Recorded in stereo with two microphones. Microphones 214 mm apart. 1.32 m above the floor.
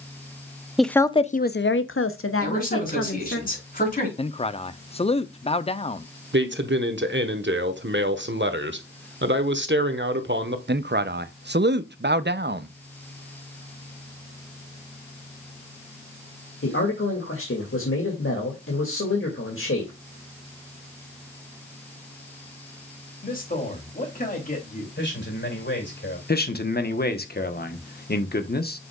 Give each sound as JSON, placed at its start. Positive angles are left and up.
{"t": 0.8, "sound": "a woman speaking", "side_deg": 0, "distance_m": 0.6}
{"t": 2.4, "sound": "a man speaking", "side_deg": 40, "distance_m": 4.5}
{"t": 4.2, "sound": "a man speaking", "side_deg": 30, "distance_m": 0.5}
{"t": 6.3, "sound": "a man speaking", "side_deg": -60, "distance_m": 1.2}
{"t": 10.7, "sound": "a man speaking", "side_deg": -55, "distance_m": 0.5}
{"t": 16.6, "sound": "a man speaking", "side_deg": 80, "distance_m": 2.5}
{"t": 23.2, "sound": "a man speaking", "side_deg": 40, "distance_m": 3.0}
{"t": 25.0, "sound": "a man speaking", "side_deg": 60, "distance_m": 5.0}
{"t": 26.3, "sound": "a man speaking", "side_deg": 45, "distance_m": 1.1}